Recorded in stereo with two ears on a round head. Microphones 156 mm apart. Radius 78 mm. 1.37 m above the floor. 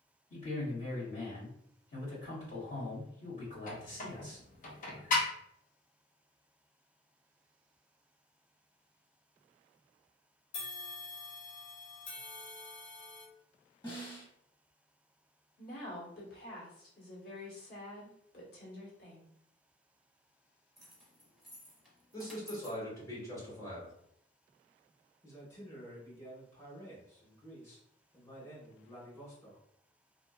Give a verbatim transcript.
He being a married man, and with a comfortable home, he will be glad to see us. Now, the past is a very sad but tender thing. This is decided to be justifiable. His itinerary began in Piraeus, in Greece, and might end in Vladivostok.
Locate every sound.
0.3 s a man speaking: 45° left (ahead or behind), 1.8 m
3.7 s a squeak: 50° left (ahead or behind), 0.7 m
10.5 s a bell: 45° left (ahead or behind), 0.6 m
13.8 s a snare drum: 25° left (ahead or behind), 1.3 m
15.6 s a woman speaking: 60° left (ahead or behind), 1.2 m
20.8 s keys jangling: centre (ahead or behind), 0.8 m
22.1 s a man speaking: 20° left (ahead or behind), 1.5 m
25.2 s a man speaking: 15° left (ahead or behind), 1.2 m